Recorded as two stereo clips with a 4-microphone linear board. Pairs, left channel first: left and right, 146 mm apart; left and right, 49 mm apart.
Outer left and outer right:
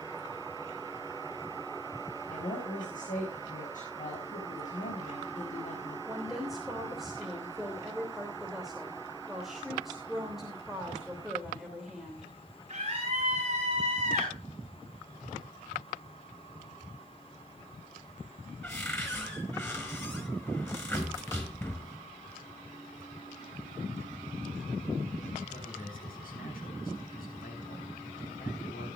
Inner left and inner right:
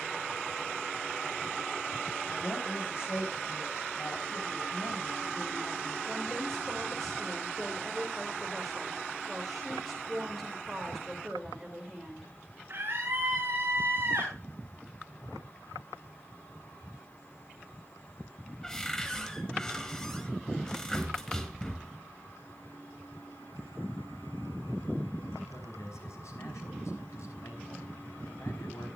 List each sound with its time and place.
2.3 s a woman speaking: 65° left (ahead or behind), 4.5 m
6.1 s a woman speaking: centre (ahead or behind), 3 m
12.7 s a scream: 45° right (ahead or behind), 5 m
18.6 s a cupboard door: 15° left (ahead or behind), 3.5 m
25.5 s a man speaking: 80° left, 5 m